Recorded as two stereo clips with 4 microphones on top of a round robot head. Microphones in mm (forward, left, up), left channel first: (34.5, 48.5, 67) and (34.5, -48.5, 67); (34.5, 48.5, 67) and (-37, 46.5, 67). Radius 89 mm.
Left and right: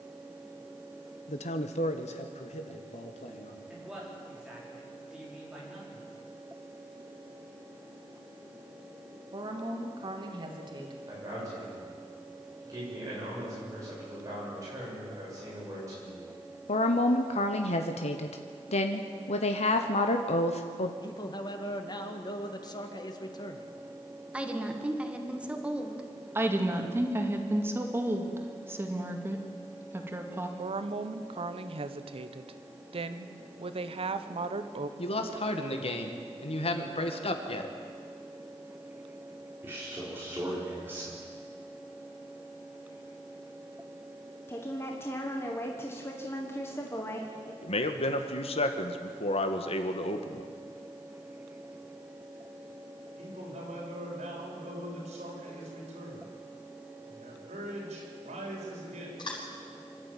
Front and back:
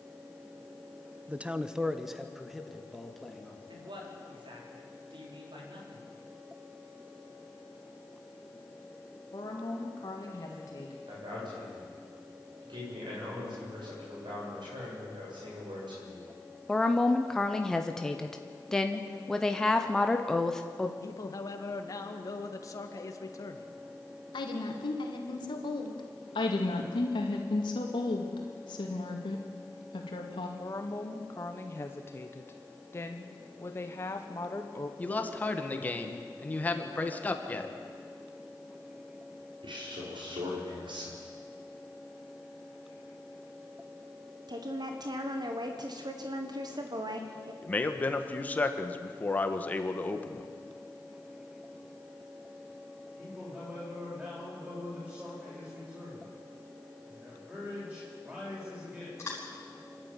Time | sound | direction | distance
1.3 | a man speaking | 115° left | 0.7 m
3.7 | a man speaking | 175° right | 4.5 m
9.3 | a woman speaking | 50° right | 2 m
11.1 | a man speaking | 155° right | 9 m
16.7 | a woman speaking | 85° left | 1.1 m
21.0 | a man speaking | 40° left | 1.9 m
24.3 | a woman speaking | 10° right | 2.5 m
26.4 | a woman speaking | 25° right | 2 m
30.6 | a woman speaking | 65° right | 1.1 m
35.0 | a man speaking | 70° left | 2 m
39.6 | a man speaking | 165° right | 5 m
44.5 | a woman speaking | 160° left | 1.5 m
47.6 | a man speaking | 70° left | 1.5 m
53.2 | a man speaking | 105° right | 6.5 m
59.2 | chewing | 50° left | 4.5 m